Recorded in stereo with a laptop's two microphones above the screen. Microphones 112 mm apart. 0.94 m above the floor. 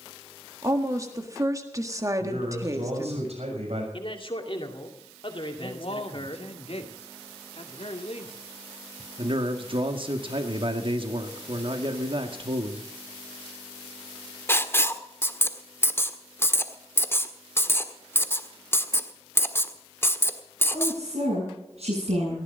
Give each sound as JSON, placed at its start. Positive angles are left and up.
{"t": 0.6, "sound": "a woman speaking", "side_deg": -30, "distance_m": 1.6}
{"t": 2.2, "sound": "a man speaking", "side_deg": -70, "distance_m": 6.5}
{"t": 3.9, "sound": "a man speaking", "side_deg": 50, "distance_m": 2.5}
{"t": 5.6, "sound": "a man speaking", "side_deg": 65, "distance_m": 2.5}
{"t": 9.2, "sound": "a man speaking", "side_deg": -50, "distance_m": 1.8}
{"t": 14.5, "sound": "writing", "side_deg": 20, "distance_m": 1.4}
{"t": 20.7, "sound": "a woman speaking", "side_deg": -70, "distance_m": 8.0}